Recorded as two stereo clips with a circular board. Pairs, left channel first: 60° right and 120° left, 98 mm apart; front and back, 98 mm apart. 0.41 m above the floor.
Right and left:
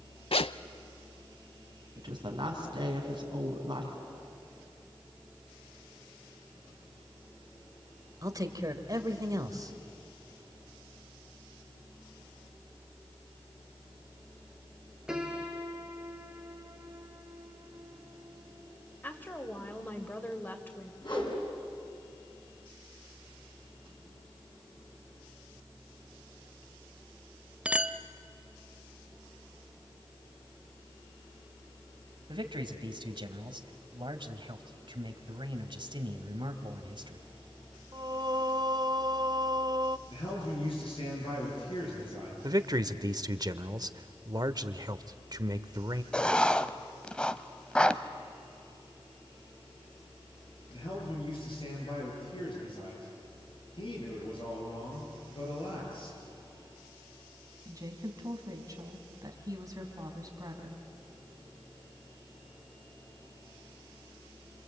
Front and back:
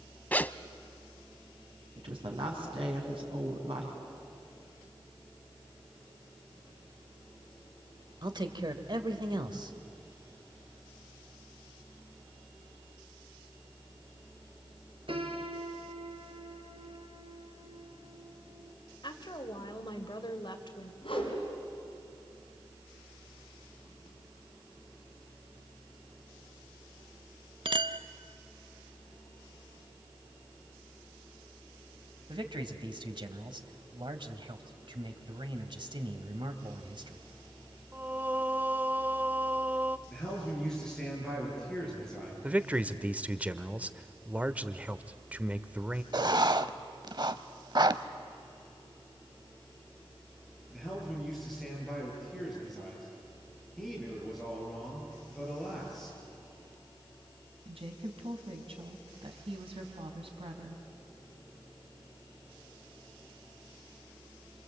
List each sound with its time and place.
0.3 s a zipper: 75° right, 0.5 m
2.0 s a woman speaking: 160° left, 4 m
8.2 s a man speaking: 160° left, 1.7 m
15.1 s a piano: 155° right, 2.5 m
19.0 s a woman speaking: 5° left, 1.9 m
21.0 s a whoosh: 25° right, 4 m
27.6 s a clink: 165° right, 0.8 m
32.3 s a man speaking: 150° left, 1.9 m
37.9 s singing: 115° left, 0.5 m
40.1 s a man speaking: 85° right, 9 m
42.4 s a man speaking: 110° left, 1.0 m
46.1 s writing: 140° right, 0.7 m
50.7 s a man speaking: 90° right, 8 m
57.6 s a woman speaking: 175° left, 3.5 m